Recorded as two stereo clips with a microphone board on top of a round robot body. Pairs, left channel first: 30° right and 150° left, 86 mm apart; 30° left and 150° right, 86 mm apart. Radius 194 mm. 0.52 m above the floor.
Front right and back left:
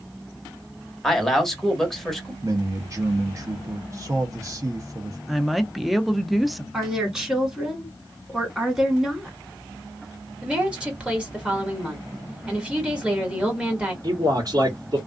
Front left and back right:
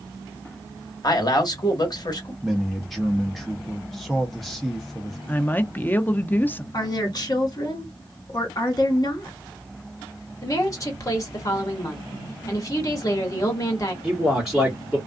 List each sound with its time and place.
1.0 s a man speaking: 55° left, 1.4 m
2.4 s a man speaking: 120° left, 0.9 m
5.3 s a woman speaking: 60° left, 0.7 m
6.7 s a woman speaking: 70° left, 1.9 m
10.4 s a woman speaking: 75° left, 1.6 m
14.0 s a man speaking: 130° left, 1.7 m